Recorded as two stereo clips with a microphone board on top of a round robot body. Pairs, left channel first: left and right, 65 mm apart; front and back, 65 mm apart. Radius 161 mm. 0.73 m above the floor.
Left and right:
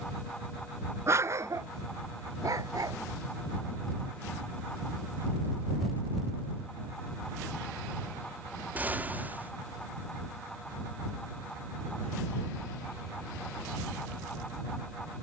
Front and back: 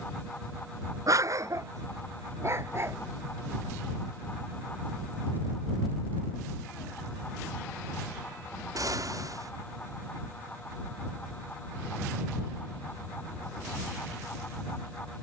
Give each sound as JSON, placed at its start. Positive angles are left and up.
{"t": 1.1, "sound": "a dog barking", "azimuth_deg": -145}
{"t": 8.8, "sound": "an explosion", "azimuth_deg": -155}